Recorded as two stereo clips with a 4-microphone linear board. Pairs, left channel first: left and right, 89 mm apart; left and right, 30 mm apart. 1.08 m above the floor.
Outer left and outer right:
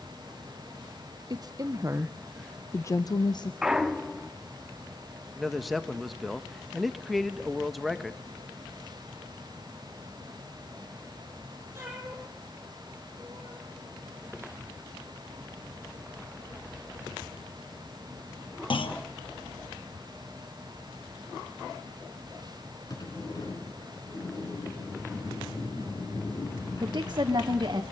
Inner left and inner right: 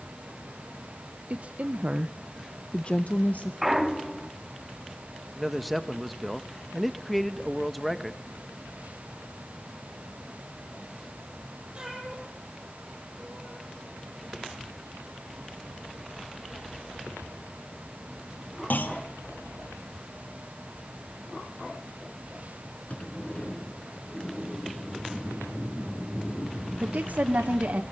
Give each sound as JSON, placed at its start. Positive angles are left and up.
{"t": 1.3, "sound": "a woman speaking", "side_deg": -50, "distance_m": 1.0}
{"t": 3.6, "sound": "a clunk", "side_deg": -5, "distance_m": 0.7}
{"t": 5.4, "sound": "a man speaking", "side_deg": 0, "distance_m": 1.1}
{"t": 11.7, "sound": "a cat meowing", "side_deg": -25, "distance_m": 7.5}
{"t": 18.7, "sound": "a clunk", "side_deg": 70, "distance_m": 1.0}
{"t": 22.9, "sound": "a sliding door", "side_deg": 45, "distance_m": 2.5}
{"t": 26.8, "sound": "a woman speaking", "side_deg": -50, "distance_m": 1.2}